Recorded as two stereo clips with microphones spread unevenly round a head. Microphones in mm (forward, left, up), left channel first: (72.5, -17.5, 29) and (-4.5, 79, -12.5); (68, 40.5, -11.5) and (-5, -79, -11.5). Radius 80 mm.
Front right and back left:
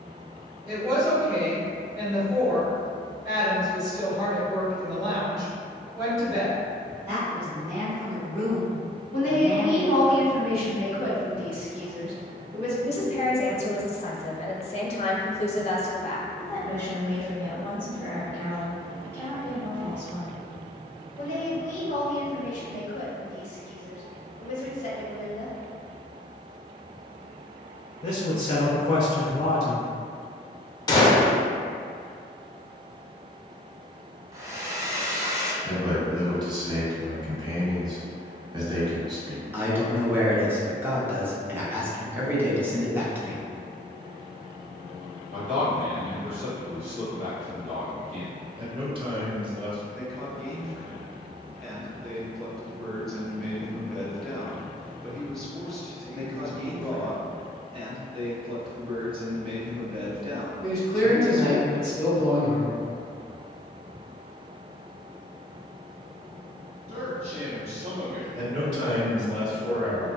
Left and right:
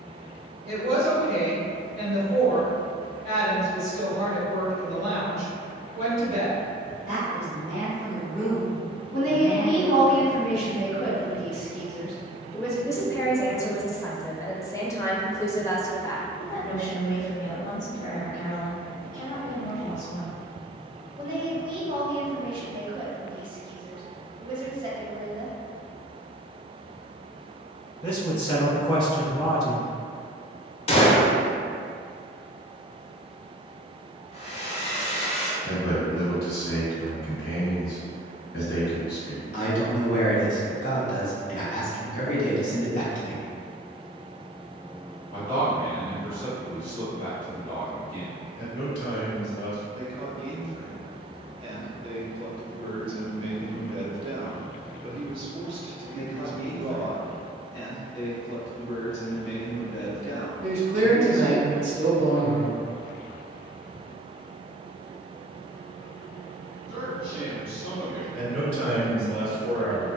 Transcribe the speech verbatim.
It was okay, and the four, Adams was still hard at work in the lounge, went to bed. That was the man from the room. When they had gleaned all the information they could from these geezers. It was Missus Perry's answer was decisive and at the same time conclusive as to the fact. "Put that notion away from you at once and forever, Caroline. It cannot be a more false one." When they had gleaned all the information they could from these geezers, the Wizard said to Glinda, "This would settle the question of Lati." I have but little to say to my companions, as they do speak. I don't know where it is, but God does, and I ask him every day to send it back to me. A dog man imperceptibly slipped back to the dog again. At no time in his life they caught game for him, and they plucked birds and made him bed down, but he was forced to eat his meat raw, and they plucked birds and made him a bed down. It is clear into night, but still blowing hard. Third chance, son of a... At no time in these last four hours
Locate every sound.
0.7 s a woman speaking: 165° right, 1.7 m
7.0 s a woman speaking: straight behind, 1.4 m
9.1 s a woman speaking: 140° left, 1.3 m
12.8 s a woman speaking: 10° right, 0.7 m
16.4 s a woman speaking: 45° left, 0.7 m
21.2 s a woman speaking: 80° right, 0.7 m
28.0 s a man speaking: 10° right, 0.7 m
30.9 s a gunshot: 15° left, 0.6 m
34.3 s a hair dryer: 50° left, 0.6 m
35.6 s a man speaking: 85° left, 1.3 m
39.5 s a man speaking: 80° left, 0.8 m
45.3 s a man speaking: 175° left, 1.4 m
48.6 s a man speaking: 80° left, 1.0 m
49.9 s a man speaking: 160° right, 0.5 m
56.1 s a man speaking: 85° left, 0.6 m
60.6 s a man speaking: 150° right, 0.9 m
66.9 s a man speaking: 95° left, 0.7 m
68.3 s a man speaking: straight behind, 1.8 m